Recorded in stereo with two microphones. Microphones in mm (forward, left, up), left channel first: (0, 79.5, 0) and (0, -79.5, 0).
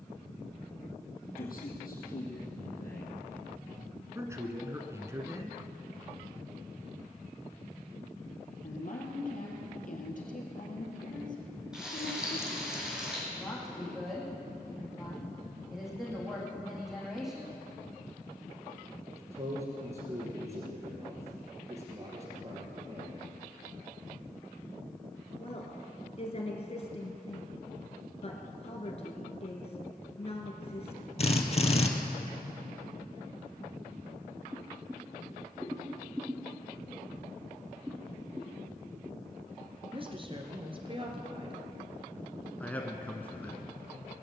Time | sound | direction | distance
1.4 | a man speaking | 65° left (ahead or behind) | 3.5 m
4.2 | a man speaking | 20° right (ahead or behind) | 1.1 m
8.6 | a woman speaking | 55° left (ahead or behind) | 3.5 m
11.7 | frying | 5° right (ahead or behind) | 3.5 m
13.3 | a woman speaking | centre (ahead or behind) | 5 m
19.1 | a man speaking | 45° right (ahead or behind) | 2.5 m
25.4 | a woman speaking | 40° left (ahead or behind) | 1.5 m
31.2 | a drill | 40° left (ahead or behind) | 1.3 m
34.5 | boiling | 10° right (ahead or behind) | 1.4 m
39.9 | a woman speaking | 35° right (ahead or behind) | 2.0 m
42.6 | a man speaking | 10° left (ahead or behind) | 1.4 m